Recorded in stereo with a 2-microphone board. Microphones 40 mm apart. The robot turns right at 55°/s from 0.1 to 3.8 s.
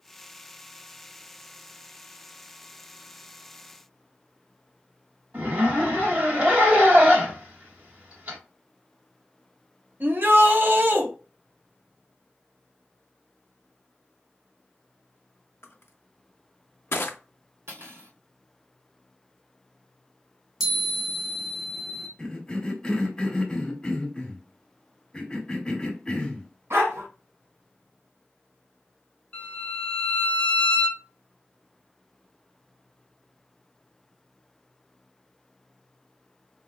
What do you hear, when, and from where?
5.3 s a zipper: 35° right (ahead or behind), 1.4 m
10.0 s a shout: 50° right (ahead or behind), 0.8 m
15.6 s crushing: 65° left (ahead or behind), 0.5 m
17.7 s cutlery clinking: 70° right (ahead or behind), 1.1 m
20.6 s a chime: 5° right (ahead or behind), 1.2 m
22.2 s a cough: 25° left (ahead or behind), 1.0 m
26.7 s a dog barking: 70° right (ahead or behind), 1.6 m
29.3 s a violin: 35° left (ahead or behind), 0.7 m